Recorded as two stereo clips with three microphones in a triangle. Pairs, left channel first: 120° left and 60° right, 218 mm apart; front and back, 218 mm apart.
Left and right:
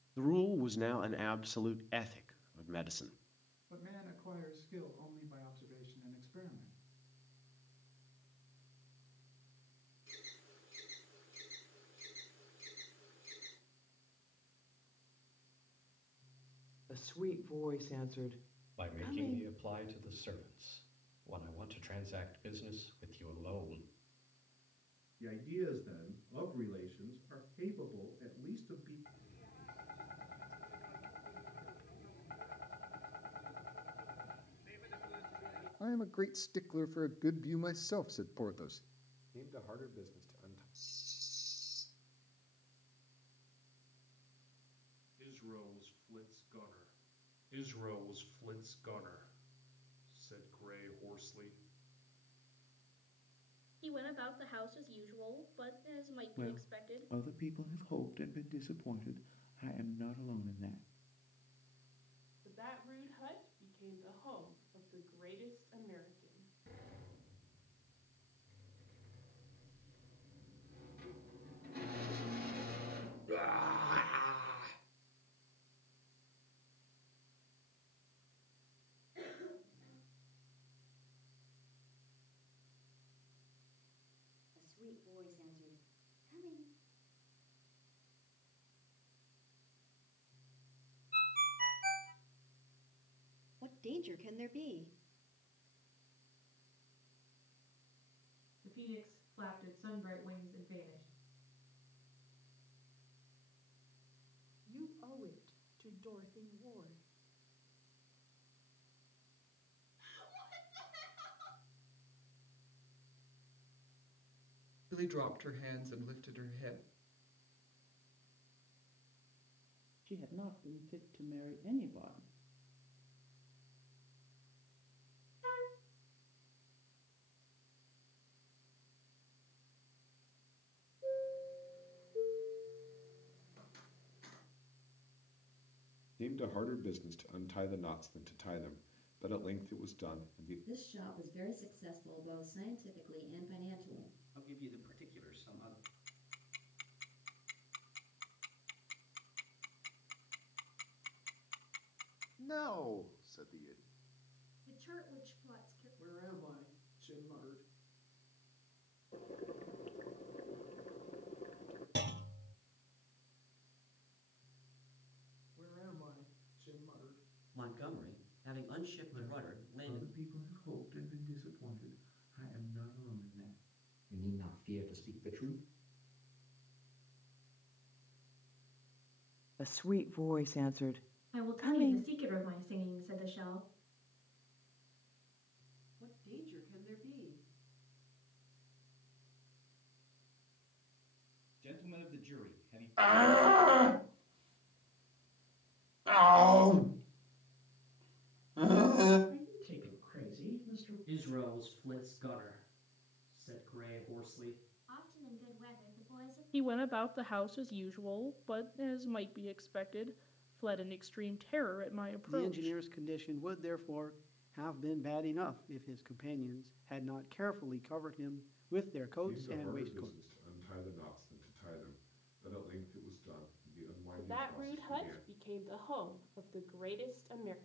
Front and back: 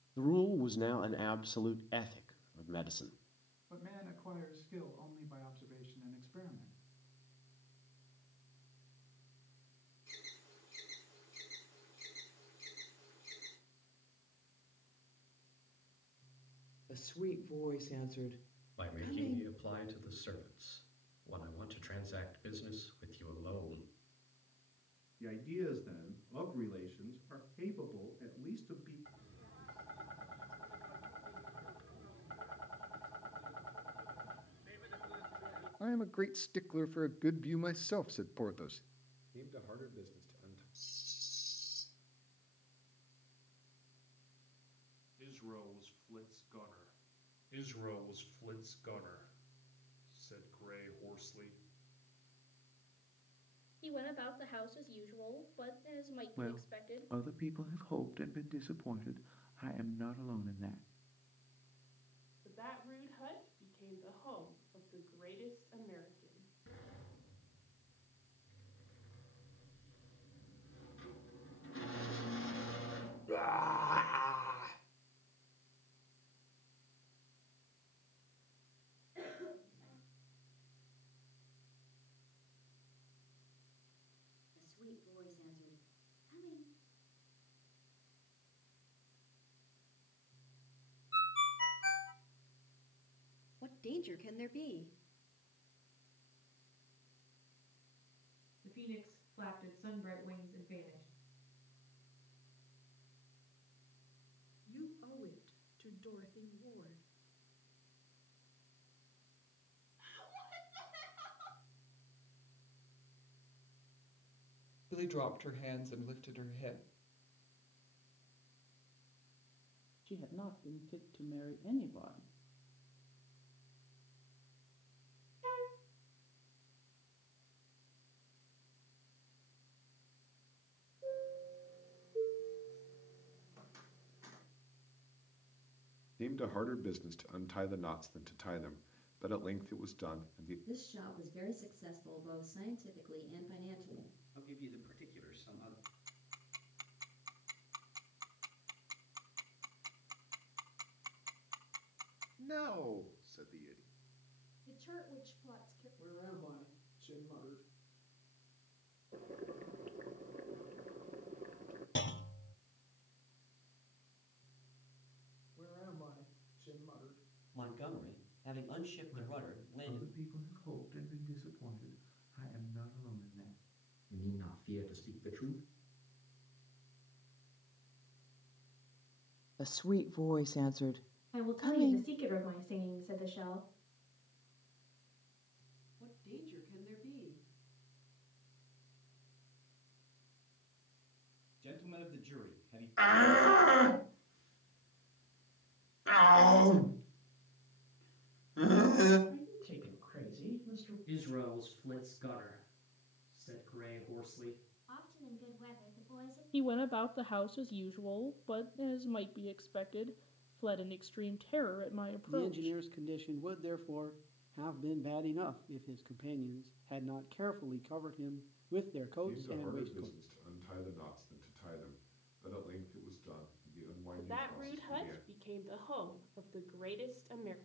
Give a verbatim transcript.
The rule was now an absolute ethic of medicine. But man acquires skill only by observation and experiment. A sweet voice answered, By making me Coming. apply to the servants when I want to transact business with you alone. The ideas, then, of relations are capable at least of being. I am a great stickler for a good view myself, said Porthos. Seemed a harder business to untie. Israel was Flint's gunner. Israel was Flint's gunner, said Gray hoarsely. He went about the house as usual, but as might be well, expected. Other people have hoped and been disappointed. I am not alone in that. But that rude hut became the home of the greatest American. A sweet voice answered, Coming. What danger can there be? The phoenix flapped its sun-bright wings and vanished. You owe it to Dorothy Ward. Lily dropped her hands and lifted her head. She had not been fit to marry anybody. It seemed a harder business to untie the knots than to tie them, but at length it was done. And the... This job was very successful both scientifically and financially. I'll give you the particulars some other... No, said the idiot. The chart which plots... Where am I? Jim muttered. Where am I? Jim muttered. Montgomery, having unshipped the rudder, landed... Other people have hoped and been disappointed. I am not alone in that. You need not fear to speak the truth. A sweet voice answered, I will tell Coming. you the secret of my singing, said the shell. What danger can there be? Gentlemen of the jury, have you... Ah! Oh! Are you taken crazy, Mister Israel was Flint's gunner, said Gray hoarsely. Often in good weather, the boys... He went about the house as usual, but, as might be expected, fled in extreme terror at my approach. The engineer's condition would, therefore, have been bad enough if his companions had not carefully covered him with their coats and waistcoats. To untie the knots than to tie them, but at length it was done. The unwinding that rude hut began. became the home of the greatest American.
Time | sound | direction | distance
0.2 | a man speaking | 30° left | 0.9 m
3.7 | a man speaking | 95° right | 6.5 m
10.1 | an alarm | 75° right | 7.5 m
16.9 | a woman speaking | 40° left | 1.9 m
18.8 | a man speaking | 5° right | 3 m
25.2 | a man speaking | 90° right | 7.5 m
29.1 | tapping | 160° left | 1.7 m
35.8 | a man speaking | 80° left | 0.6 m
39.3 | a man speaking | 145° right | 2.0 m
40.8 | a rattle | 15° left | 2.5 m
45.2 | a man speaking | 95° right | 5.5 m
47.5 | a man speaking | 35° right | 3.5 m
53.8 | a woman speaking | 45° right | 2 m
56.4 | a man speaking | 100° left | 1.2 m
62.5 | a woman speaking | 80° right | 3.5 m
66.7 | a sliding door | 15° right | 4 m
73.3 | a scream | 75° right | 1.9 m
79.2 | a cough | 100° right | 9.5 m
84.5 | a woman speaking | 10° right | 5 m
91.1 | a ringtone | 15° right | 0.8 m
93.6 | a woman speaking | 25° right | 1.6 m
98.6 | a woman speaking | 45° right | 5.5 m
104.7 | a woman speaking | 10° left | 2.5 m
110.0 | laughter | 100° right | 5 m
114.9 | a woman speaking | 60° right | 2.5 m
120.1 | a woman speaking | 45° right | 1.4 m
125.4 | a flute | 120° left | 1.3 m
131.0 | a chime | 105° right | 6.5 m
136.2 | a man speaking | 85° left | 1.2 m
140.7 | a woman speaking | 110° right | 9 m
144.3 | a man speaking | 35° right | 5.5 m
145.8 | ticking | 105° left | 0.8 m
152.4 | a man speaking | 170° right | 1.7 m
154.7 | a woman speaking | 70° right | 6 m
156.0 | a woman speaking | 65° right | 8 m
159.1 | boiling | 160° left | 1.4 m
161.9 | a clunk | 25° right | 0.8 m
165.6 | a woman speaking | 80° right | 3 m
167.5 | a man speaking | 60° right | 4.5 m
169.1 | a man speaking | 80° right | 7 m
174.1 | a man speaking | 15° right | 3.5 m
179.6 | a woman speaking | 50° left | 0.6 m
181.3 | a woman speaking | 70° right | 8.5 m
186.0 | a woman speaking | 65° right | 5.5 m
191.6 | a man speaking | 115° right | 6.5 m
193.0 | a shout | 5° left | 3 m
199.3 | a woman speaking | 105° right | 8.5 m
201.1 | a man speaking | 35° right | 4.5 m
204.9 | a woman speaking | 65° right | 9.5 m
206.5 | a woman speaking | 30° left | 0.7 m
212.3 | a man speaking | 150° right | 1.0 m
219.2 | a man speaking | 90° right | 7.5 m
224.2 | a woman speaking | 125° right | 1.9 m